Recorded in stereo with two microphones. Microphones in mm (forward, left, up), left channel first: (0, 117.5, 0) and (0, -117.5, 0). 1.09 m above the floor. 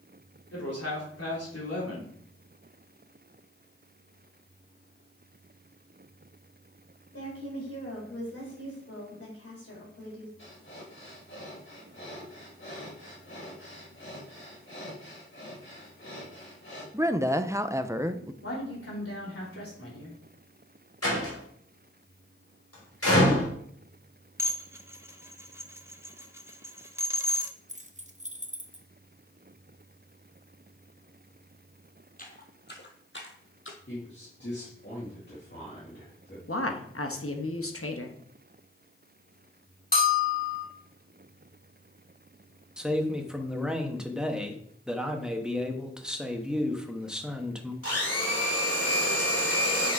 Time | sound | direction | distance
0.5 | a man speaking | 80° left | 3.5 m
7.1 | a woman speaking | 75° left (ahead or behind) | 3.5 m
10.4 | breathing | 55° left (ahead or behind) | 3.5 m
16.9 | a woman speaking | 10° right (ahead or behind) | 0.5 m
18.4 | a man speaking | 65° left (ahead or behind) | 3 m
21.0 | a door slam | 85° left | 4 m
24.4 | dishes clattering | 10° right (ahead or behind) | 0.6 m
27.7 | keys jangling | 30° right (ahead or behind) | 0.7 m
32.2 | footsteps | 35° left (ahead or behind) | 1.6 m
33.9 | a man speaking | 45° left (ahead or behind) | 2.5 m
36.5 | a woman speaking | 65° left (ahead or behind) | 1.1 m
39.9 | a bell | 40° left (ahead or behind) | 1.5 m
42.8 | a man speaking | 5° right (ahead or behind) | 1.1 m
47.8 | a blender | 85° left | 3 m